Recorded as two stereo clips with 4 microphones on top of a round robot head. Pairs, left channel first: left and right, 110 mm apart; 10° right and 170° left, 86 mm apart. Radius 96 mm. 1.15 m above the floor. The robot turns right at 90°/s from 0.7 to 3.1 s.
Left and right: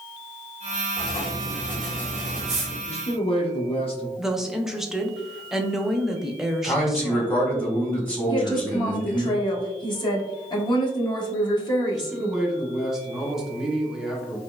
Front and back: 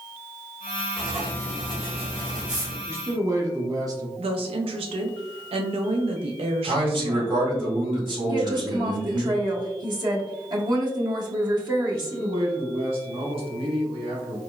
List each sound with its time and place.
1.0 s writing: 95° left, 1.4 m; by 2.8 s 100° right, 1.4 m
2.9 s a man speaking: 105° left, 0.9 m; by 4.1 s 125° left, 0.9 m
4.2 s a woman speaking: 175° right, 0.6 m
6.6 s a man speaking: 165° left, 1.8 m
8.3 s a woman speaking: 140° left, 1.1 m
11.9 s a man speaking: 175° right, 1.3 m